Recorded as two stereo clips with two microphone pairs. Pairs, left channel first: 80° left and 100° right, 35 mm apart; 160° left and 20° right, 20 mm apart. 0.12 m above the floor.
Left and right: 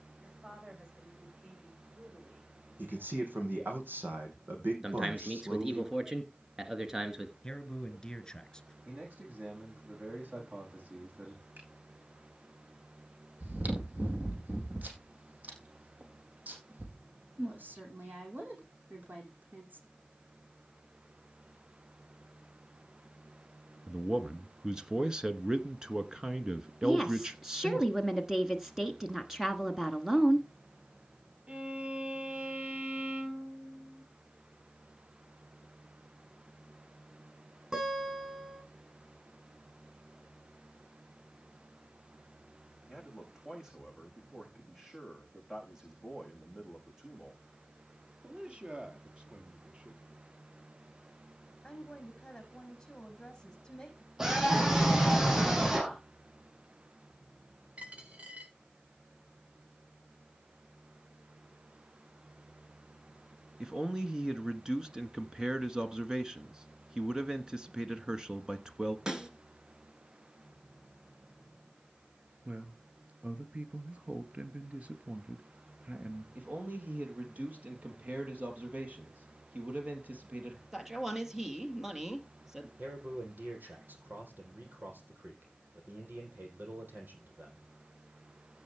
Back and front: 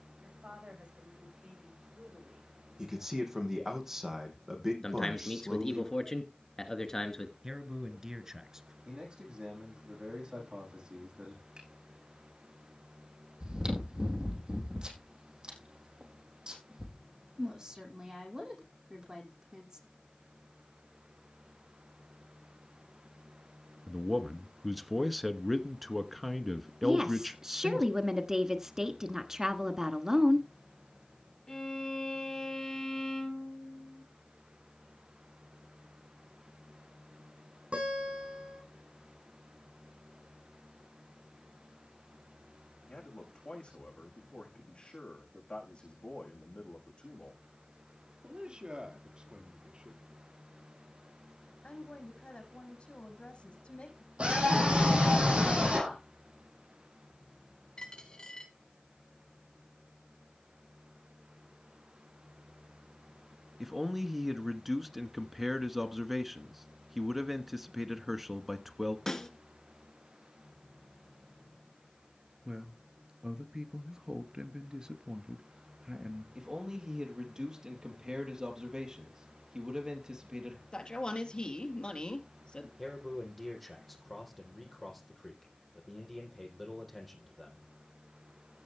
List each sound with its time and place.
0.2 s a woman speaking: 30° right, 7 m; by 3.2 s 55° right, 8 m
2.8 s a man speaking: 85° right, 4 m
4.8 s a man speaking: 165° right, 1.9 m
7.4 s a man speaking: 30° left, 1.4 m
8.8 s a man speaking: 60° right, 7 m
11.6 s a finger snap: 65° right, 6.5 m
13.4 s chewing: 65° right, 4.5 m
17.4 s a woman speaking: 70° right, 6 m
23.9 s a man speaking: 115° right, 1.1 m
26.8 s a woman speaking: 35° right, 1.2 m
31.5 s a violin: 150° right, 2.5 m
37.7 s a guitar: 30° right, 8 m
42.9 s a man speaking: 175° right, 6 m
48.2 s a man speaking: 45° right, 2.5 m
51.6 s a woman speaking: 155° left, 5 m
54.2 s a scream: 25° right, 9 m
57.8 s a dropped coin: 150° right, 5 m
63.6 s a man speaking: 95° right, 1.3 m
69.1 s a snare drum: 160° right, 1.9 m
72.5 s a man speaking: 60° right, 1.6 m
76.3 s a man speaking: 70° right, 3 m
80.7 s a man speaking: 175° right, 2.5 m
82.8 s a man speaking: 115° right, 4.5 m